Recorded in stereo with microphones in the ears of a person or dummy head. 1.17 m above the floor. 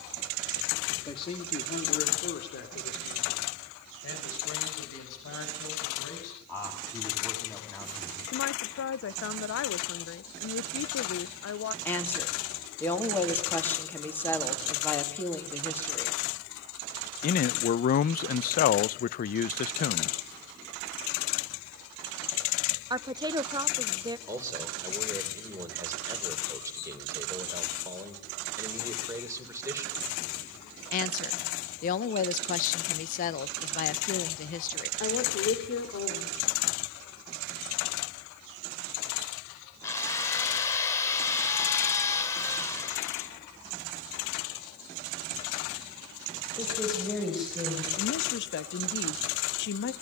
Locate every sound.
1.1 s a man speaking: 25° left (ahead or behind), 2 m; by 6.4 s 80° left, 8.5 m
6.5 s a man speaking: 10° left (ahead or behind), 7 m
8.3 s a woman speaking: 60° left (ahead or behind), 0.7 m
11.8 s a woman speaking: 10° left (ahead or behind), 2.5 m
17.2 s a man speaking: 40° left (ahead or behind), 0.5 m
22.9 s a woman speaking: 20° right (ahead or behind), 0.8 m
24.3 s a man speaking: 15° right (ahead or behind), 4 m
30.9 s a woman speaking: 45° left (ahead or behind), 0.8 m
35.0 s a woman speaking: 55° left (ahead or behind), 3.5 m
39.8 s a drill: 15° left (ahead or behind), 2.5 m
46.6 s a woman speaking: centre (ahead or behind), 7 m
48.0 s a woman speaking: 55° left (ahead or behind), 1.3 m